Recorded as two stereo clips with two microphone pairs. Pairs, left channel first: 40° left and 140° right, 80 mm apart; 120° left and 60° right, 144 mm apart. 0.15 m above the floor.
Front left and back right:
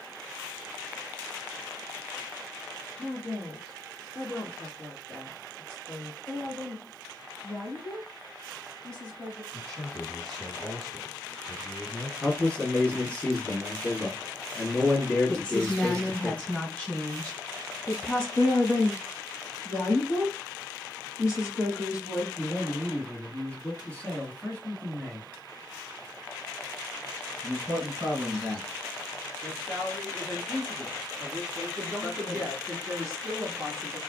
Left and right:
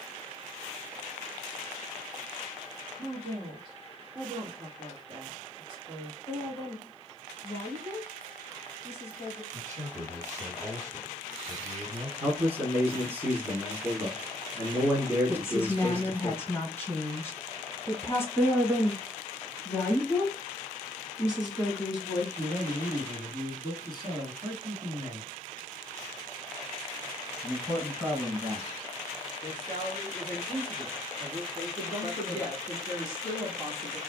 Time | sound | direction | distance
3.0 | a woman speaking | 30° right | 1.5 m
6.3 | a woman speaking | 95° left | 1.4 m
9.5 | a man speaking | 45° right | 2 m
12.2 | a man speaking | 5° right | 1.2 m
15.3 | a woman speaking | 80° left | 1.7 m
18.4 | a woman speaking | 25° left | 1.9 m
22.4 | a man speaking | 20° right | 2 m
27.4 | a man speaking | 100° right | 1.9 m
29.4 | a man speaking | 60° right | 2 m
31.8 | a woman speaking | 80° right | 1.5 m